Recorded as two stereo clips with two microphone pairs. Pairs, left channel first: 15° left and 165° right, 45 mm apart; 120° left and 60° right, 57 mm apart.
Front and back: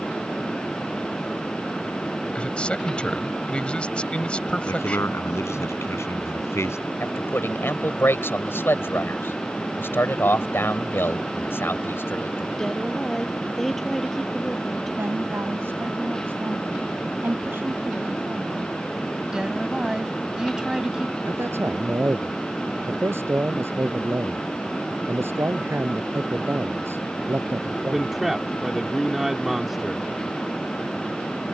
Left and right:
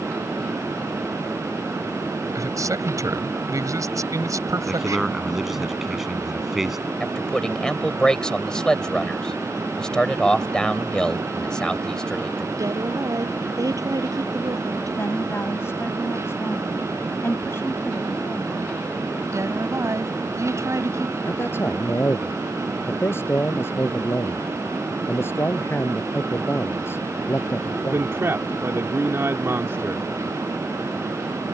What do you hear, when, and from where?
2.4 s a man speaking: 50° right
4.7 s a man speaking: 25° left
7.0 s a man speaking: 45° left
12.6 s a woman speaking: 65° right
15.0 s a woman speaking: 165° left
19.3 s a woman speaking: 90° right
21.2 s a man speaking: 170° left
27.7 s a man speaking: 80° right